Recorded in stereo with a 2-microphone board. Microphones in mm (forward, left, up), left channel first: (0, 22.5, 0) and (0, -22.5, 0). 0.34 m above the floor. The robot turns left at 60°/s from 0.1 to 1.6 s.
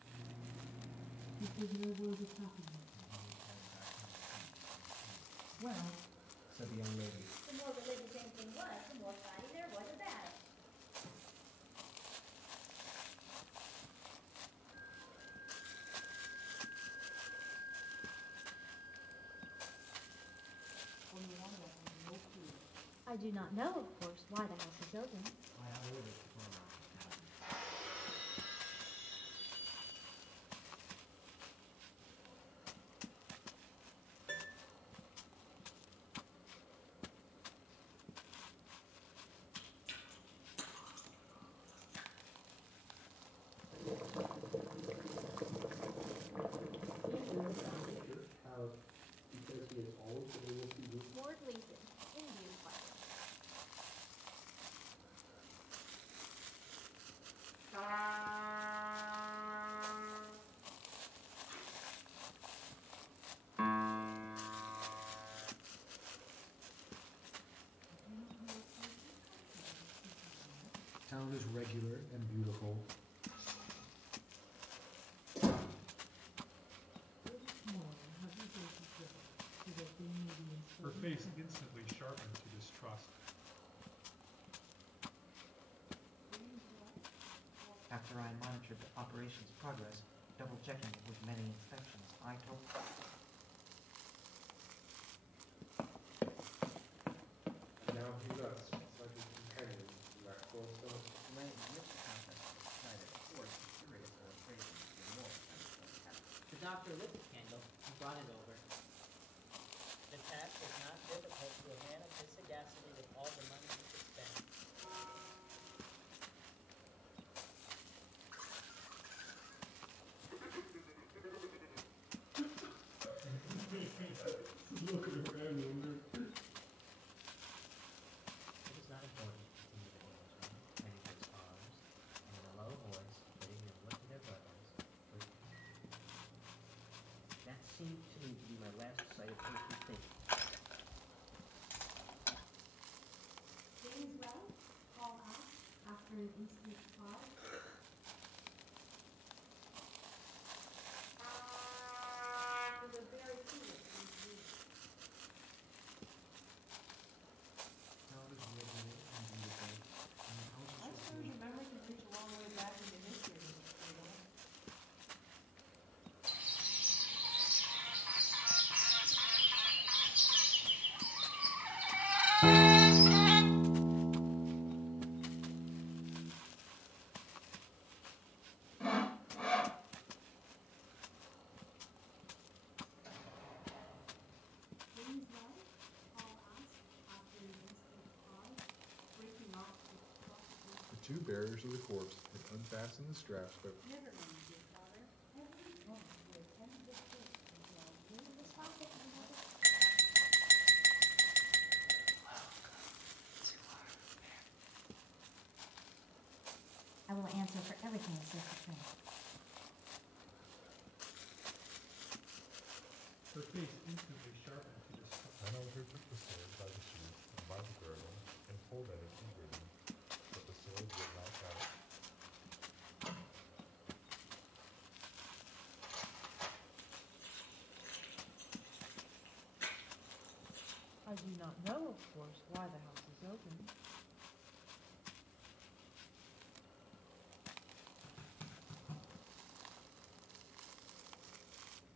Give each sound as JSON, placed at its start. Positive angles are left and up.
{"t": 1.4, "sound": "a woman speaking", "side_deg": 10, "distance_m": 5.0}
{"t": 2.9, "sound": "a man speaking", "side_deg": 45, "distance_m": 2.5}
{"t": 5.6, "sound": "a man speaking", "side_deg": -30, "distance_m": 1.9}
{"t": 7.5, "sound": "a woman speaking", "side_deg": -15, "distance_m": 8.0}
{"t": 11.0, "sound": "a snare drum", "side_deg": 30, "distance_m": 5.5}
{"t": 14.7, "sound": "a flute", "side_deg": -70, "distance_m": 0.5}
{"t": 21.1, "sound": "a woman speaking", "side_deg": 5, "distance_m": 7.5}
{"t": 23.1, "sound": "a woman speaking", "side_deg": -25, "distance_m": 1.0}
{"t": 25.6, "sound": "a man speaking", "side_deg": 55, "distance_m": 3.5}
{"t": 27.4, "sound": "breaking glass", "side_deg": -25, "distance_m": 8.5}
{"t": 34.3, "sound": "a piano", "side_deg": 40, "distance_m": 1.4}
{"t": 39.5, "sound": "chewing", "side_deg": 0, "distance_m": 6.0}
{"t": 43.7, "sound": "boiling", "side_deg": -35, "distance_m": 0.6}
{"t": 47.1, "sound": "a man speaking", "side_deg": -25, "distance_m": 8.0}
{"t": 51.1, "sound": "a woman speaking", "side_deg": -15, "distance_m": 1.2}
{"t": 57.7, "sound": "a trumpet", "side_deg": -20, "distance_m": 6.5}
{"t": 61.5, "sound": "tape being pulled", "side_deg": -45, "distance_m": 8.5}
{"t": 63.6, "sound": "a piano", "side_deg": -30, "distance_m": 1.1}
{"t": 67.9, "sound": "a woman speaking", "side_deg": -20, "distance_m": 3.5}
{"t": 71.1, "sound": "a man speaking", "side_deg": 25, "distance_m": 2.5}
{"t": 73.3, "sound": "a camera shutter", "side_deg": 30, "distance_m": 2.5}
{"t": 75.3, "sound": "a door slam", "side_deg": 0, "distance_m": 7.0}
{"t": 77.2, "sound": "a woman speaking", "side_deg": -5, "distance_m": 3.5}
{"t": 80.8, "sound": "a man speaking", "side_deg": 0, "distance_m": 2.5}
{"t": 86.3, "sound": "a woman speaking", "side_deg": -5, "distance_m": 8.5}
{"t": 87.9, "sound": "a man speaking", "side_deg": -25, "distance_m": 2.5}
{"t": 92.7, "sound": "a drawer", "side_deg": -40, "distance_m": 2.5}
{"t": 95.8, "sound": "running footsteps", "side_deg": 70, "distance_m": 0.7}
{"t": 97.8, "sound": "a man speaking", "side_deg": -5, "distance_m": 9.5}
{"t": 101.3, "sound": "a man speaking", "side_deg": 35, "distance_m": 1.9}
{"t": 106.5, "sound": "a man speaking", "side_deg": -35, "distance_m": 5.0}
{"t": 110.1, "sound": "a man speaking", "side_deg": -20, "distance_m": 1.4}
{"t": 114.7, "sound": "a bell", "side_deg": -55, "distance_m": 2.0}
{"t": 118.3, "sound": "laughter", "side_deg": -55, "distance_m": 3.0}
{"t": 122.4, "sound": "laughter", "side_deg": 50, "distance_m": 4.5}
{"t": 128.7, "sound": "a man speaking", "side_deg": 20, "distance_m": 1.8}
{"t": 135.3, "sound": "a microwave", "side_deg": -55, "distance_m": 2.0}
{"t": 137.4, "sound": "a man speaking", "side_deg": -30, "distance_m": 1.5}
{"t": 139.0, "sound": "crushing", "side_deg": 60, "distance_m": 0.5}
{"t": 141.7, "sound": "a camera shutter", "side_deg": 50, "distance_m": 1.6}
{"t": 143.8, "sound": "a woman speaking", "side_deg": -15, "distance_m": 3.5}
{"t": 147.4, "sound": "a cough", "side_deg": -25, "distance_m": 5.5}
{"t": 151.2, "sound": "a trumpet", "side_deg": -25, "distance_m": 7.5}
{"t": 152.8, "sound": "a woman speaking", "side_deg": -35, "distance_m": 6.0}
{"t": 158.1, "sound": "a man speaking", "side_deg": 10, "distance_m": 3.5}
{"t": 160.8, "sound": "a woman speaking", "side_deg": 30, "distance_m": 7.0}
{"t": 166.3, "sound": "a bird", "side_deg": -35, "distance_m": 1.1}
{"t": 172.4, "sound": "a guitar", "side_deg": -50, "distance_m": 4.5}
{"t": 178.8, "sound": "sawing", "side_deg": 25, "distance_m": 0.7}
{"t": 182.8, "sound": "an explosion", "side_deg": 15, "distance_m": 5.5}
{"t": 184.9, "sound": "a woman speaking", "side_deg": 55, "distance_m": 3.5}
{"t": 190.9, "sound": "a man speaking", "side_deg": -15, "distance_m": 1.1}
{"t": 193.8, "sound": "a woman speaking", "side_deg": -30, "distance_m": 5.5}
{"t": 195.3, "sound": "a woman speaking", "side_deg": 30, "distance_m": 4.5}
{"t": 198.3, "sound": "a woman speaking", "side_deg": -55, "distance_m": 1.8}
{"t": 199.6, "sound": "tapping", "side_deg": -65, "distance_m": 0.6}
{"t": 202.2, "sound": "whispering", "side_deg": -45, "distance_m": 2.5}
{"t": 207.1, "sound": "a woman speaking", "side_deg": -10, "distance_m": 2.5}
{"t": 213.3, "sound": "a man speaking", "side_deg": -50, "distance_m": 5.0}
{"t": 215.4, "sound": "a man speaking", "side_deg": -5, "distance_m": 1.4}
{"t": 220.9, "sound": "a rattle", "side_deg": 15, "distance_m": 3.5}
{"t": 226.8, "sound": "keys jangling", "side_deg": 65, "distance_m": 3.0}
{"t": 231.1, "sound": "a woman speaking", "side_deg": -35, "distance_m": 1.1}
{"t": 238.0, "sound": "a zipper", "side_deg": 45, "distance_m": 3.5}